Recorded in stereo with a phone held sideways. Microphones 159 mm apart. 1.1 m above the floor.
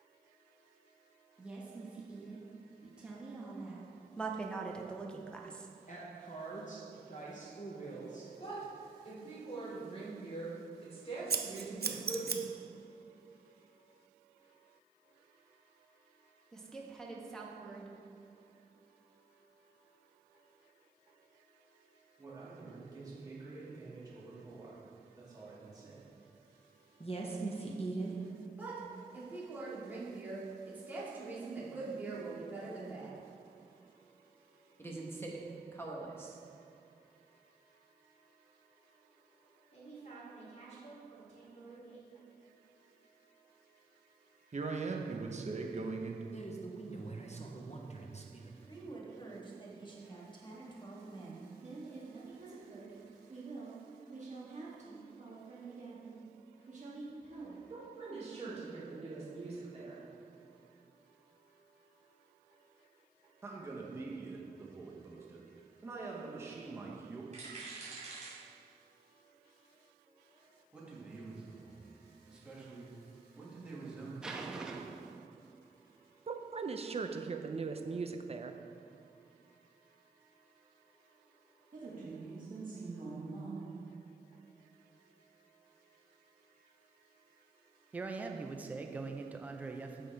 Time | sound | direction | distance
1.4 | a woman speaking | 5° right (ahead or behind) | 1.3 m
4.2 | a woman speaking | 5° left (ahead or behind) | 0.7 m
5.9 | a woman speaking | 50° left (ahead or behind) | 1.0 m
8.4 | a woman speaking | 35° left (ahead or behind) | 2.5 m
11.3 | scissors | 75° right (ahead or behind) | 0.6 m
16.5 | a woman speaking | 5° left (ahead or behind) | 1.2 m
22.2 | a man speaking | 25° right (ahead or behind) | 2 m
27.0 | a woman speaking | 35° left (ahead or behind) | 0.9 m
28.6 | a woman speaking | 10° right (ahead or behind) | 2 m
34.8 | a woman speaking | 15° left (ahead or behind) | 1.2 m
39.7 | a man speaking | 45° left (ahead or behind) | 3 m
44.5 | a man speaking | 45° right (ahead or behind) | 0.9 m
46.3 | a man speaking | 40° left (ahead or behind) | 0.9 m
48.6 | a woman speaking | 30° left (ahead or behind) | 1.5 m
51.6 | a woman speaking | 45° right (ahead or behind) | 1.6 m
57.7 | a woman speaking | 40° right (ahead or behind) | 2 m
63.4 | a man speaking | 15° right (ahead or behind) | 1.3 m
67.3 | a rattle | 45° right (ahead or behind) | 3 m
70.7 | a man speaking | 5° right (ahead or behind) | 2 m
74.2 | a zipper | 5° right (ahead or behind) | 0.7 m
76.3 | a woman speaking | 40° right (ahead or behind) | 0.5 m
81.7 | a woman speaking | 55° right (ahead or behind) | 1.8 m
87.9 | a man speaking | 10° right (ahead or behind) | 0.6 m